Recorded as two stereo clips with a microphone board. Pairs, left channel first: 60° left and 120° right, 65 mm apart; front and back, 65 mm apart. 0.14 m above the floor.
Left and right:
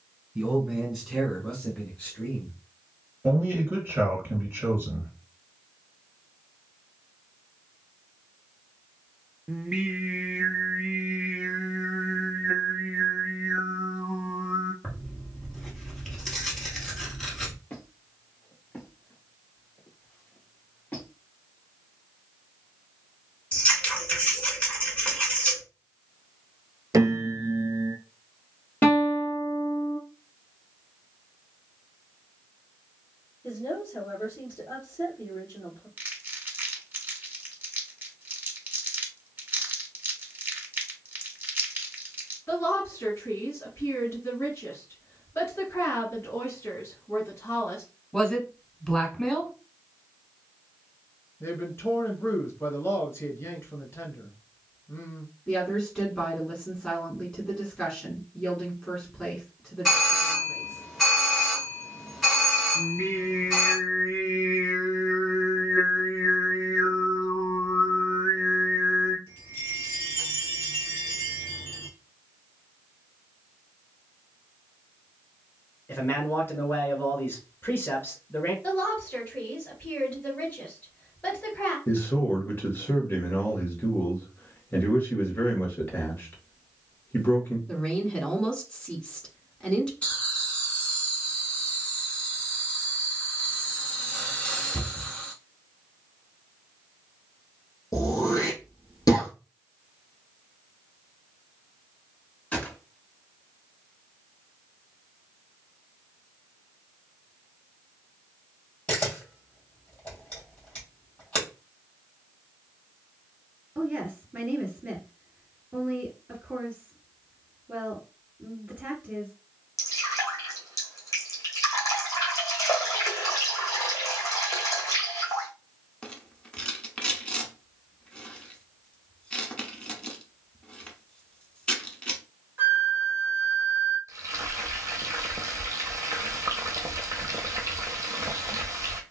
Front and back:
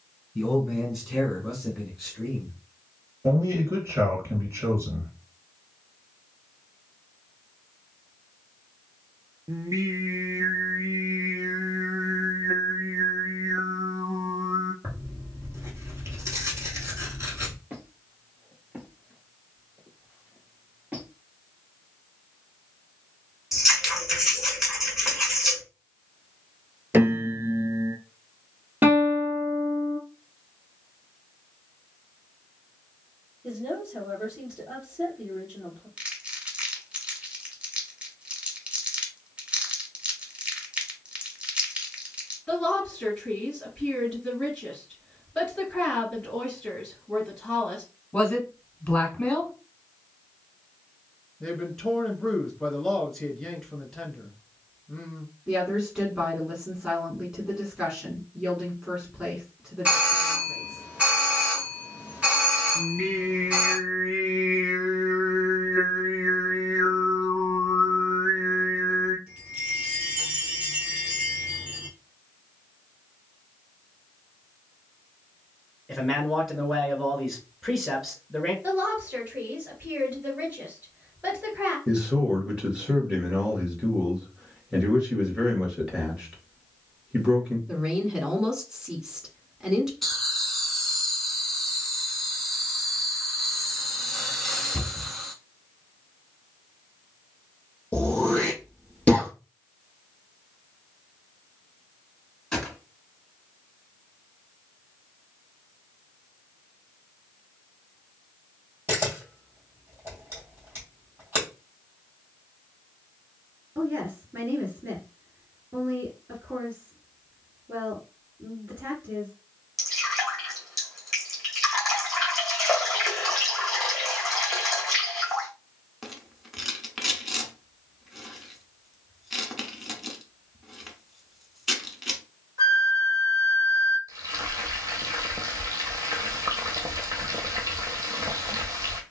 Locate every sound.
0.3 s a man speaking: 95° right, 1.5 m; by 2.5 s 95° left, 1.8 m
3.2 s a man speaking: 165° right, 1.9 m
9.5 s singing: 165° left, 0.5 m
14.8 s tearing paper: 145° left, 1.4 m
17.7 s a squeak: 115° left, 2.5 m
23.5 s scissors: 100° left, 1.5 m
26.9 s a piano: 130° right, 0.6 m
28.8 s a guitar: 120° left, 1.8 m
33.4 s a woman speaking: 105° left, 2.5 m
36.0 s crumpling: 130° right, 0.9 m
42.5 s a woman speaking: 90° left, 2.5 m
48.1 s a man speaking: 5° right, 1.1 m
51.4 s a man speaking: 80° left, 1.4 m
55.5 s a woman speaking: 120° left, 1.3 m
59.9 s a doorbell: 145° left, 1.6 m
62.8 s singing: 95° left, 1.6 m
69.3 s a chime: 110° left, 1.9 m
75.9 s a man speaking: 95° left, 1.4 m
78.6 s a woman speaking: 125° left, 2.5 m
81.9 s a man speaking: 105° left, 1.8 m
87.7 s a woman speaking: 120° left, 1.1 m
90.0 s laughter: 80° left, 1.1 m
94.7 s a cupboard door: 90° left, 1.2 m
97.9 s throat clearing: 70° left, 2 m
102.5 s a gunshot: 65° left, 1.6 m
108.9 s a camera shutter: 125° left, 2 m
113.8 s a woman speaking: 160° right, 2 m
119.8 s dripping: 90° left, 1.8 m
126.0 s a rattle: 100° left, 0.8 m
132.6 s a flute: 175° right, 1.1 m
134.1 s frying: 155° right, 0.8 m